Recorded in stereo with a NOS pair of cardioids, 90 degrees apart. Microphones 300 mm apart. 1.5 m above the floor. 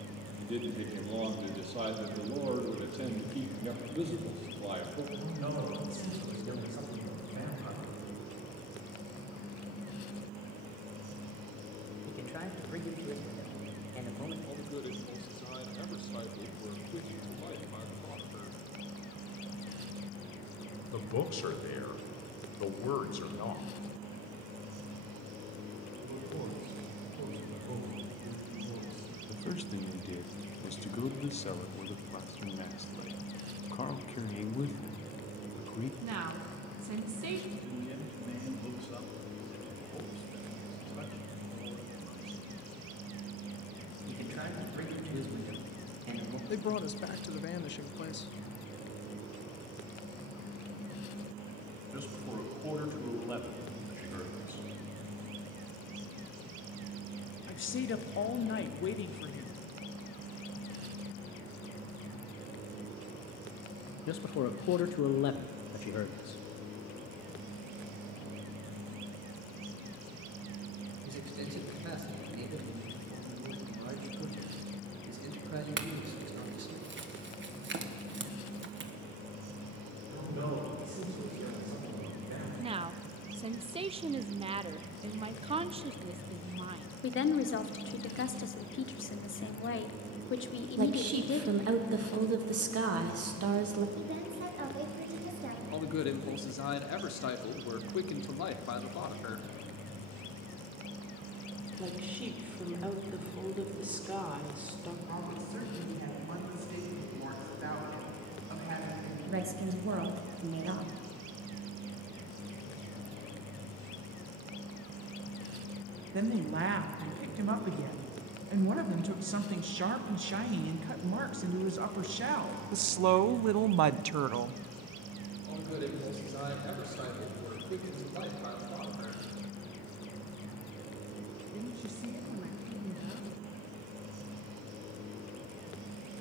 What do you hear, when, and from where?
0.4 s a man speaking: 20° right, 2.5 m
5.2 s a man speaking: 60° right, 6 m
12.1 s a man speaking: 10° left, 1.7 m
14.4 s a man speaking: 15° left, 1.3 m
20.9 s a man speaking: 60° left, 1.1 m
26.0 s a man speaking: 70° right, 6.5 m
29.3 s a man speaking: 20° left, 0.7 m
36.0 s a woman speaking: 65° right, 1.5 m
37.5 s a man speaking: straight ahead, 2 m
44.1 s a man speaking: 45° right, 3 m
46.5 s a woman speaking: 35° left, 0.5 m
51.9 s a man speaking: 5° right, 3 m
57.5 s a woman speaking: 40° left, 0.9 m
64.1 s a man speaking: 60° left, 0.5 m
71.0 s a man speaking: 55° right, 2.5 m
75.8 s a clink: 40° right, 1.2 m
80.1 s a man speaking: 50° right, 4.5 m
82.6 s a woman speaking: 20° right, 0.6 m
87.0 s a woman speaking: 40° left, 1.0 m
90.8 s a woman speaking: 50° right, 1.8 m
94.0 s a woman speaking: 40° right, 2.5 m
95.7 s a man speaking: 65° left, 0.9 m
101.8 s a woman speaking: 5° right, 2 m
105.0 s a woman speaking: 50° right, 5.5 m
109.3 s a woman speaking: 45° right, 1.7 m
116.1 s a woman speaking: 40° right, 1.4 m
122.7 s a woman speaking: 65° right, 0.5 m
125.5 s a man speaking: 50° right, 4.5 m
131.5 s a woman speaking: 35° right, 1.8 m